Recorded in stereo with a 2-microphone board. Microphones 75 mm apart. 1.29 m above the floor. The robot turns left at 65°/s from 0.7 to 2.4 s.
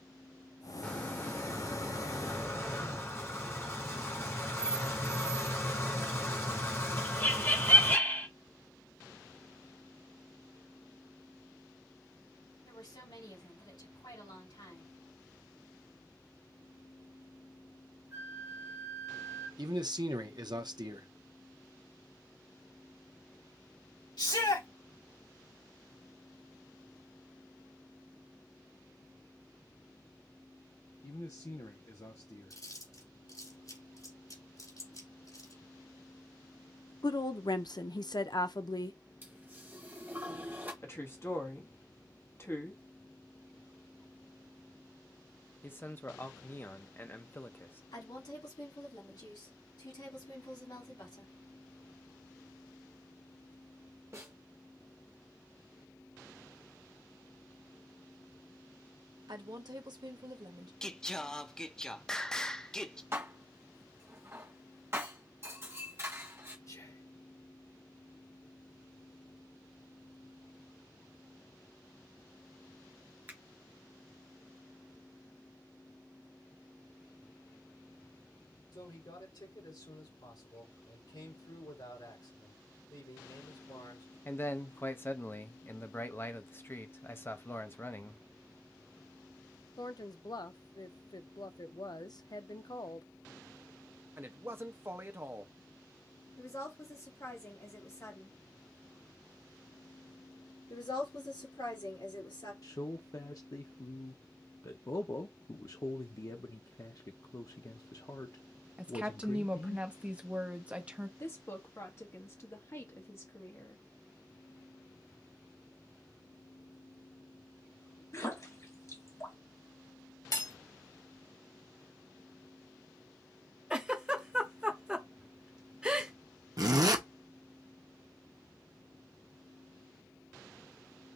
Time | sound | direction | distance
0.8 | a squeak | 165° left | 1.3 m
7.0 | laughter | 25° left (ahead or behind) | 2.0 m
12.7 | a woman speaking | 80° left | 4 m
18.1 | a flute | 30° right (ahead or behind) | 1.6 m
19.6 | a man speaking | 70° right (ahead or behind) | 0.9 m
24.2 | a shout | 85° left | 4.5 m
31.0 | a man speaking | 60° left (ahead or behind) | 0.7 m
32.5 | chewing | 60° left (ahead or behind) | 4 m
37.0 | a woman speaking | 70° left (ahead or behind) | 0.6 m
39.2 | a toilet flushing | 25° right (ahead or behind) | 1.1 m
40.8 | a woman speaking | 35° left (ahead or behind) | 1.7 m
45.6 | a man speaking | 30° left (ahead or behind) | 0.8 m
47.9 | a woman speaking | 85° left | 3 m
54.1 | a snare drum | 40° right (ahead or behind) | 1.2 m
59.3 | a woman speaking | 70° right (ahead or behind) | 1.1 m
60.8 | singing | 10° left (ahead or behind) | 0.5 m
63.1 | dishes clattering | 35° right (ahead or behind) | 1.4 m
66.7 | whispering | 55° left (ahead or behind) | 3 m
73.3 | a finger snap | 30° right (ahead or behind) | 1.1 m
78.7 | a man speaking | 85° left | 4.5 m
84.2 | a man speaking | 30° left (ahead or behind) | 0.7 m
89.8 | a woman speaking | 65° left (ahead or behind) | 0.6 m
94.2 | a man speaking | 30° right (ahead or behind) | 0.8 m
96.4 | a woman speaking | 45° left (ahead or behind) | 2.0 m
100.7 | a woman speaking | 85° left | 3 m
102.6 | a man speaking | 55° left (ahead or behind) | 0.6 m
108.8 | a woman speaking | 15° right (ahead or behind) | 1.0 m
111.2 | a woman speaking | 40° left (ahead or behind) | 1.7 m
118.1 | a splash | 50° left (ahead or behind) | 3.5 m
120.3 | breaking glass | 65° left (ahead or behind) | 3 m
123.7 | a giggle | 15° right (ahead or behind) | 1.0 m
126.6 | a zipper | 60° right (ahead or behind) | 0.8 m